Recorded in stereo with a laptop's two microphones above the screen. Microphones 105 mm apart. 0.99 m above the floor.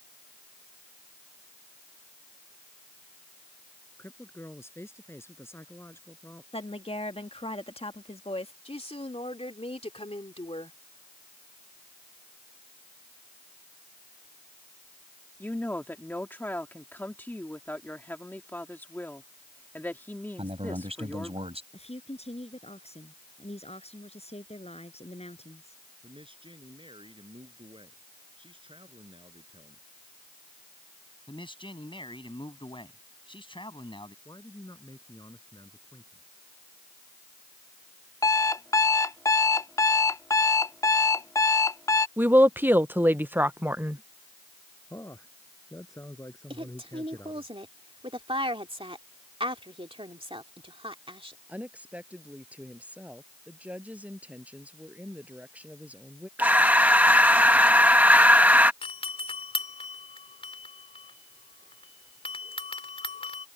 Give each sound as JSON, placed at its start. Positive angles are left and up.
{"t": 4.0, "sound": "a woman speaking", "side_deg": 25}
{"t": 6.5, "sound": "a woman speaking", "side_deg": 70}
{"t": 8.7, "sound": "a woman speaking", "side_deg": 75}
{"t": 15.4, "sound": "a woman speaking", "side_deg": 20}
{"t": 20.4, "sound": "a man speaking", "side_deg": -75}
{"t": 21.7, "sound": "a woman speaking", "side_deg": 80}
{"t": 26.0, "sound": "a man speaking", "side_deg": -55}
{"t": 31.3, "sound": "a man speaking", "side_deg": 55}
{"t": 34.2, "sound": "a man speaking", "side_deg": 40}
{"t": 38.2, "sound": "an alarm clock", "side_deg": 30}
{"t": 42.2, "sound": "a woman speaking", "side_deg": -20}
{"t": 44.9, "sound": "a man speaking", "side_deg": 30}
{"t": 46.5, "sound": "a woman speaking", "side_deg": -60}
{"t": 51.5, "sound": "a woman speaking", "side_deg": -15}
{"t": 56.4, "sound": "breathing", "side_deg": -15}
{"t": 58.8, "sound": "a doorbell", "side_deg": 65}